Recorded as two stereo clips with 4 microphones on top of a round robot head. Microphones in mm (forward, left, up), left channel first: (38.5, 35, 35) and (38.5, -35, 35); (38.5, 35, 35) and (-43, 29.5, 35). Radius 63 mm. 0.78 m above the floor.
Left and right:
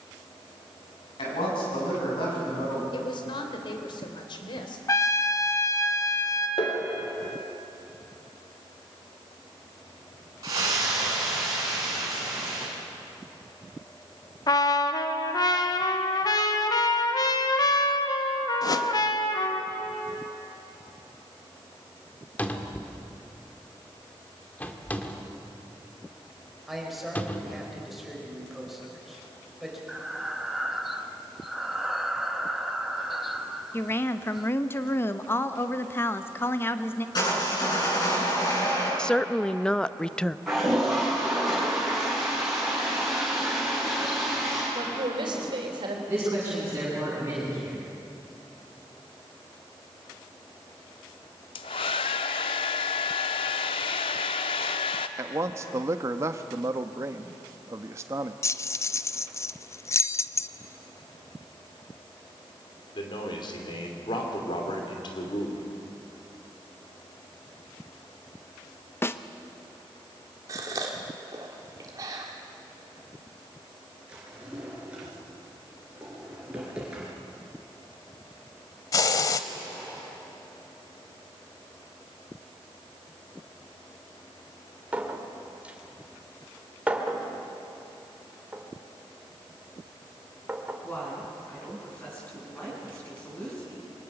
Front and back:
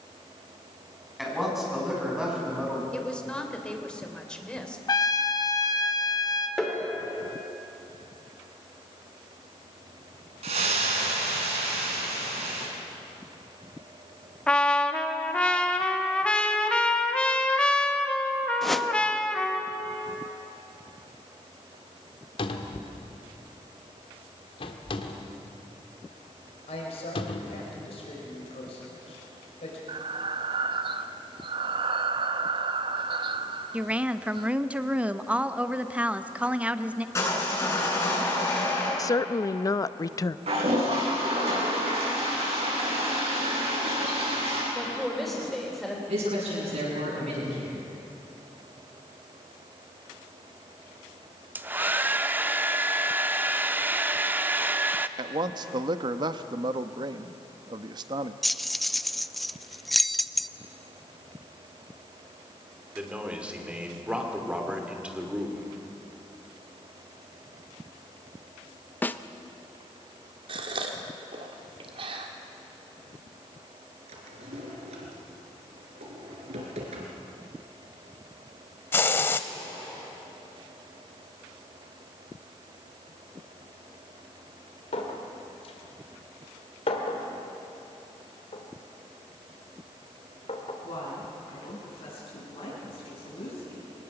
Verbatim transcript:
And once the liver left the motor, it was not that they were so much missed. I am sorry you have to disturb your research, but he ran from room to room all over the palace, calling out his name. Certainly not return. But poor Missus Bates had a... This question is therefore omitted here. At once the liquor left the muddled brain of the astonished. The noise he made brought the robber into the room. Why, I don't profess to like Mistress Lucy,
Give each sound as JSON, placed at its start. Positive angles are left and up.
{"t": 1.2, "sound": "a man speaking", "azimuth_deg": 95, "distance_m": 7.5}
{"t": 2.9, "sound": "a woman speaking", "azimuth_deg": 85, "distance_m": 3.0}
{"t": 4.9, "sound": "a trumpet", "azimuth_deg": 45, "distance_m": 2.0}
{"t": 6.6, "sound": "tapping", "azimuth_deg": 90, "distance_m": 3.5}
{"t": 10.4, "sound": "a splash", "azimuth_deg": -150, "distance_m": 3.5}
{"t": 14.5, "sound": "a trumpet", "azimuth_deg": 80, "distance_m": 1.5}
{"t": 18.6, "sound": "a whoosh", "azimuth_deg": 90, "distance_m": 1.0}
{"t": 22.4, "sound": "a cupboard door", "azimuth_deg": 20, "distance_m": 1.7}
{"t": 26.7, "sound": "a man speaking", "azimuth_deg": -5, "distance_m": 4.5}
{"t": 29.9, "sound": "breathing", "azimuth_deg": 180, "distance_m": 0.8}
{"t": 33.7, "sound": "a woman speaking", "azimuth_deg": 115, "distance_m": 0.8}
{"t": 37.1, "sound": "sawing", "azimuth_deg": 60, "distance_m": 9.0}
{"t": 39.0, "sound": "a woman speaking", "azimuth_deg": 15, "distance_m": 0.5}
{"t": 40.5, "sound": "a toilet flushing", "azimuth_deg": 180, "distance_m": 9.0}
{"t": 44.7, "sound": "a woman speaking", "azimuth_deg": -85, "distance_m": 3.5}
{"t": 46.1, "sound": "a man speaking", "azimuth_deg": -160, "distance_m": 9.0}
{"t": 51.5, "sound": "a hair dryer", "azimuth_deg": 115, "distance_m": 0.6}
{"t": 55.2, "sound": "a man speaking", "azimuth_deg": -140, "distance_m": 0.8}
{"t": 58.4, "sound": "keys jangling", "azimuth_deg": 90, "distance_m": 0.5}
{"t": 63.0, "sound": "a man speaking", "azimuth_deg": 110, "distance_m": 3.0}
{"t": 69.0, "sound": "a snare drum", "azimuth_deg": 60, "distance_m": 0.7}
{"t": 70.5, "sound": "a gasp", "azimuth_deg": -145, "distance_m": 1.7}
{"t": 74.1, "sound": "a drawer", "azimuth_deg": -170, "distance_m": 3.5}
{"t": 78.9, "sound": "a hiss", "azimuth_deg": 65, "distance_m": 0.7}
{"t": 84.9, "sound": "a clink", "azimuth_deg": -20, "distance_m": 2.5}
{"t": 90.8, "sound": "a woman speaking", "azimuth_deg": 25, "distance_m": 6.5}